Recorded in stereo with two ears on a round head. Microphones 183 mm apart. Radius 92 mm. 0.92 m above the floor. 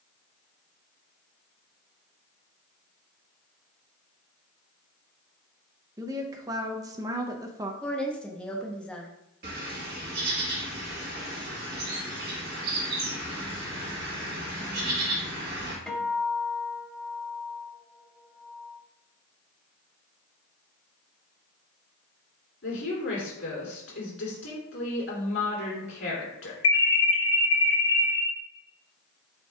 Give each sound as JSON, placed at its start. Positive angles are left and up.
{"t": 6.0, "sound": "a woman speaking", "side_deg": -20, "distance_m": 0.6}
{"t": 7.8, "sound": "a woman speaking", "side_deg": 5, "distance_m": 0.7}
{"t": 9.4, "sound": "a bird", "side_deg": -50, "distance_m": 1.5}
{"t": 15.9, "sound": "a guitar", "side_deg": 5, "distance_m": 0.7}
{"t": 22.6, "sound": "a woman speaking", "side_deg": 65, "distance_m": 2.0}
{"t": 26.6, "sound": "an alarm", "side_deg": 65, "distance_m": 1.2}